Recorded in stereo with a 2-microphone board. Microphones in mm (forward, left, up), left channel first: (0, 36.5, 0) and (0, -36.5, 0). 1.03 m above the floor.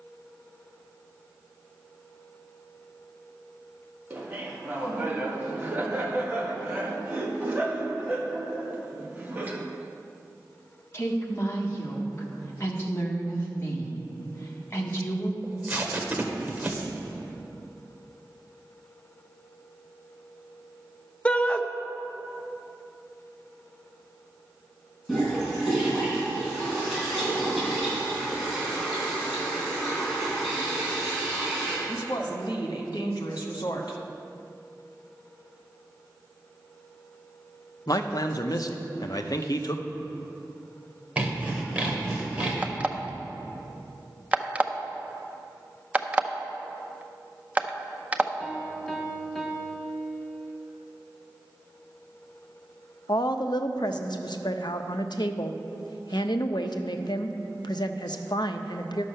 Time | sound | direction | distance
4.1 | laughter | 25° right (ahead or behind) | 1.7 m
10.9 | a woman speaking | 35° left (ahead or behind) | 1.4 m
15.4 | tape being pulled | 25° right (ahead or behind) | 1.2 m
21.2 | a shout | 20° left (ahead or behind) | 0.7 m
25.1 | a toilet flushing | centre (ahead or behind) | 4 m
31.9 | a woman speaking | 75° left (ahead or behind) | 1.2 m
37.9 | a man speaking | 60° left (ahead or behind) | 0.7 m
41.2 | sawing | 20° right (ahead or behind) | 1.6 m
42.6 | an alarm clock | 20° right (ahead or behind) | 0.5 m
48.4 | a piano | 5° left (ahead or behind) | 1.0 m
53.1 | a woman speaking | 80° left | 0.6 m